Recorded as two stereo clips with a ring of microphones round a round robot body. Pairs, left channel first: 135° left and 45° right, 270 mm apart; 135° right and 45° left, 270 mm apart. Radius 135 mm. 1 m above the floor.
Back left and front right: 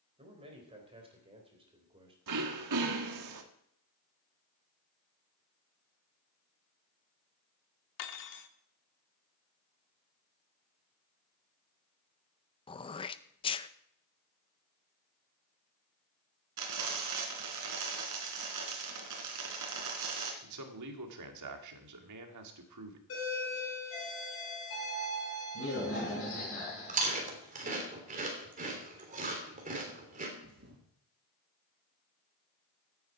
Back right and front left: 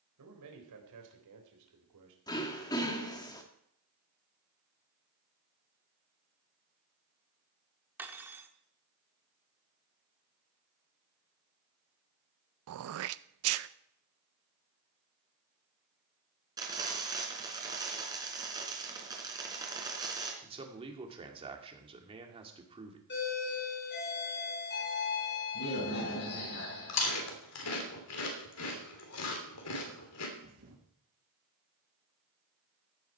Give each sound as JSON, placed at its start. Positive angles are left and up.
{"t": 0.2, "sound": "a man speaking", "azimuth_deg": 25, "distance_m": 4.0}
{"t": 2.3, "sound": "throat clearing", "azimuth_deg": -60, "distance_m": 1.7}
{"t": 8.0, "sound": "cutlery clinking", "azimuth_deg": 130, "distance_m": 1.3}
{"t": 12.7, "sound": "throat clearing", "azimuth_deg": 65, "distance_m": 0.5}
{"t": 16.6, "sound": "frying", "azimuth_deg": -30, "distance_m": 3.0}
{"t": 20.4, "sound": "a man speaking", "azimuth_deg": -25, "distance_m": 2.5}
{"t": 23.1, "sound": "a doorbell", "azimuth_deg": 175, "distance_m": 8.5}
{"t": 26.9, "sound": "chewing", "azimuth_deg": -105, "distance_m": 3.0}
{"t": 30.4, "sound": "a thud", "azimuth_deg": 5, "distance_m": 6.5}